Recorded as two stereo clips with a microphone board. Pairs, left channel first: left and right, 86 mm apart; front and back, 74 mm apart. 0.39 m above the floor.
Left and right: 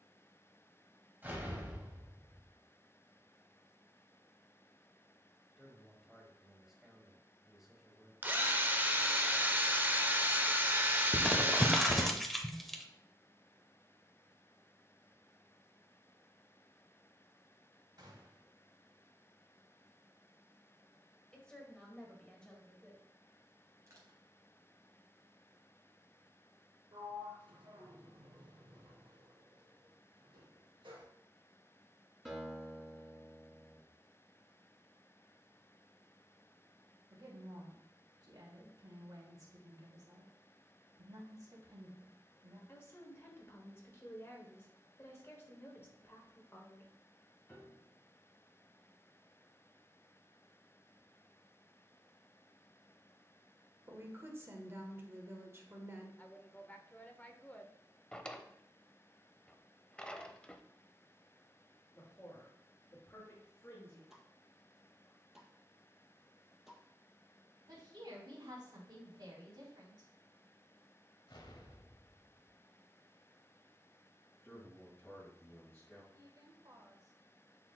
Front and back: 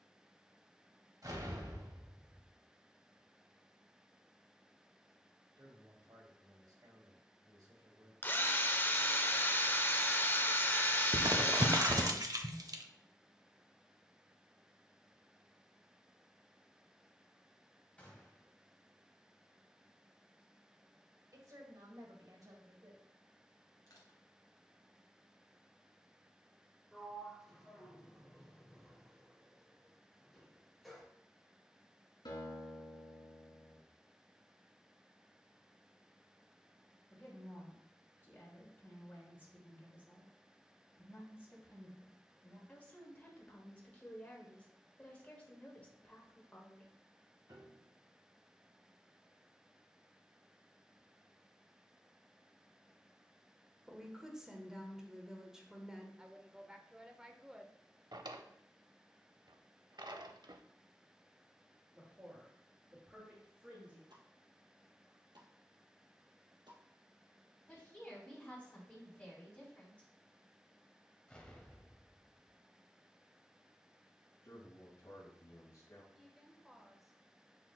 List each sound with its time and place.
1.2 s an explosion: 155° right, 1.4 m
5.6 s a man speaking: 175° right, 2.5 m
8.2 s a drill: 40° right, 0.6 m
11.1 s crumpling: straight behind, 0.7 m
18.0 s a gunshot: 70° right, 1.9 m
21.3 s a woman speaking: 170° left, 1.8 m
23.9 s crushing: 35° right, 3 m
26.9 s a sliding door: 90° right, 2.5 m
32.2 s a guitar: 5° right, 2 m
37.1 s a woman speaking: 60° right, 2.5 m
42.7 s a woman speaking: 55° left, 1.4 m
47.5 s a piano: 155° left, 1.9 m
53.9 s a woman speaking: 105° right, 1.1 m
56.2 s a woman speaking: 115° left, 0.8 m
58.1 s a drawer: 170° left, 0.6 m
61.9 s a man speaking: 125° left, 1.7 m
64.1 s a pop: 175° right, 1.6 m
67.7 s a woman speaking: 70° right, 3 m
71.3 s an explosion: 75° left, 1.0 m
74.4 s a man speaking: 20° left, 1.8 m
76.1 s a woman speaking: 95° right, 1.3 m